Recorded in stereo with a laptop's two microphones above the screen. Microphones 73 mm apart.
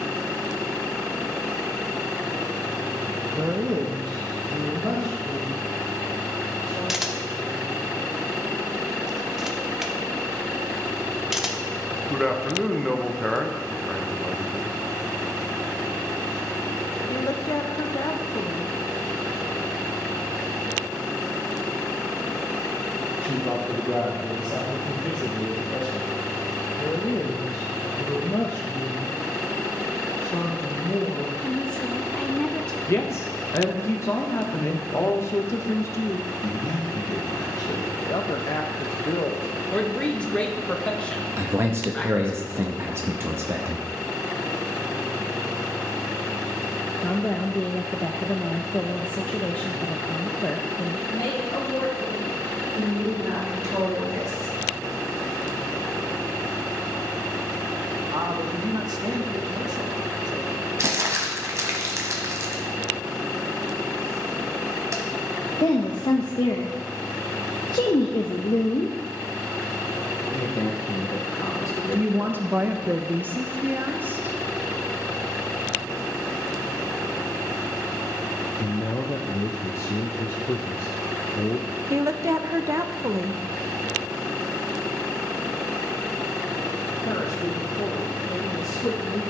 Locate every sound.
3.4 s a man speaking: 20° right (ahead or behind), 0.7 m; by 6.8 s 80° right, 5 m
6.9 s a camera shutter: 5° right (ahead or behind), 0.9 m
12.1 s a man speaking: centre (ahead or behind), 0.7 m
17.1 s a woman speaking: 55° left (ahead or behind), 0.7 m
23.2 s a man speaking: 20° right (ahead or behind), 1.1 m
26.8 s a man speaking: 30° left (ahead or behind), 1.2 m
31.4 s a woman speaking: 10° left (ahead or behind), 0.7 m
32.9 s a woman speaking: 35° left (ahead or behind), 1.1 m
36.4 s a man speaking: 55° left (ahead or behind), 1.1 m
38.0 s a man speaking: 65° left (ahead or behind), 0.6 m
39.7 s a man speaking: 15° left (ahead or behind), 0.7 m
41.4 s a man speaking: 40° right (ahead or behind), 0.9 m
47.0 s a woman speaking: 15° left (ahead or behind), 0.6 m
51.1 s a woman speaking: 55° left (ahead or behind), 1.7 m
52.8 s a woman speaking: 60° right (ahead or behind), 2.5 m
58.1 s a man speaking: 70° right (ahead or behind), 1.1 m
60.8 s crumpling: 45° right (ahead or behind), 1.3 m
65.6 s a woman speaking: 75° left (ahead or behind), 0.7 m
70.3 s a man speaking: 45° left (ahead or behind), 1.1 m
71.9 s a woman speaking: 30° right (ahead or behind), 0.6 m
78.6 s a man speaking: 35° left (ahead or behind), 0.6 m
81.9 s a woman speaking: 45° right (ahead or behind), 0.6 m
87.0 s a woman speaking: 50° left (ahead or behind), 1.1 m